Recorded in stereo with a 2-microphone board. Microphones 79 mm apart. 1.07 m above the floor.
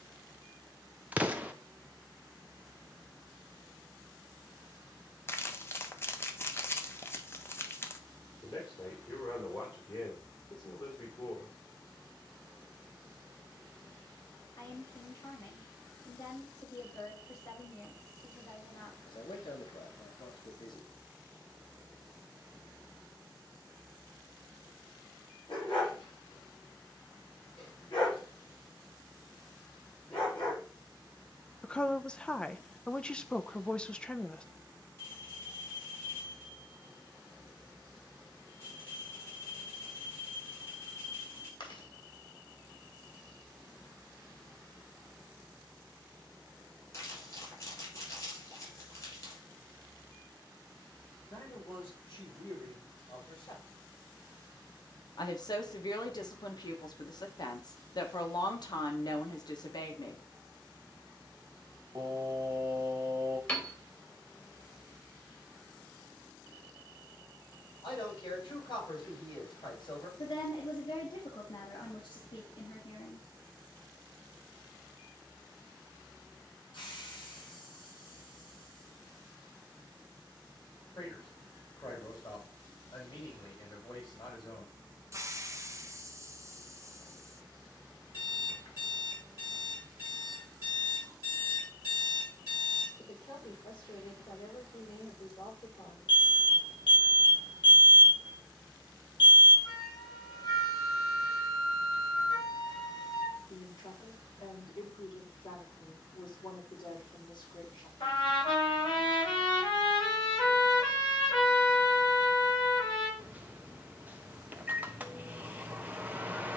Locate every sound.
1.1 s an explosion: 15° right (ahead or behind), 0.6 m
5.3 s crumpling: 30° left (ahead or behind), 0.8 m
8.4 s a man speaking: 45° left (ahead or behind), 3 m
14.6 s a woman speaking: 40° left (ahead or behind), 5 m
19.1 s a man speaking: 60° left (ahead or behind), 1.6 m
25.5 s a dog barking: 65° left (ahead or behind), 4.5 m
31.6 s a woman speaking: 10° left (ahead or behind), 0.5 m
35.0 s a bell: 35° left (ahead or behind), 3 m
41.6 s chewing: 70° left (ahead or behind), 1.7 m
46.9 s crumpling: 40° left (ahead or behind), 4.5 m
51.3 s a man speaking: 55° left (ahead or behind), 5.5 m
55.2 s a woman speaking: 55° left (ahead or behind), 1.3 m
62.0 s singing: 45° right (ahead or behind), 1.9 m
63.5 s a piano: 20° left (ahead or behind), 1.7 m
67.8 s a man speaking: 65° left (ahead or behind), 4.5 m
70.2 s a woman speaking: 65° left (ahead or behind), 2 m
76.7 s a hiss: 65° left (ahead or behind), 4 m
81.0 s a man speaking: 50° left (ahead or behind), 4.5 m
85.1 s a hiss: 35° right (ahead or behind), 0.8 m
88.1 s an alarm clock: 55° left (ahead or behind), 5.5 m
93.0 s a woman speaking: 55° left (ahead or behind), 4.5 m
96.1 s an alarm: 65° left (ahead or behind), 2.5 m
99.7 s a flute: 50° left (ahead or behind), 2 m
103.5 s a woman speaking: 55° left (ahead or behind), 3.5 m
108.0 s a trumpet: 65° left (ahead or behind), 4 m
113.2 s a microwave: 20° right (ahead or behind), 0.6 m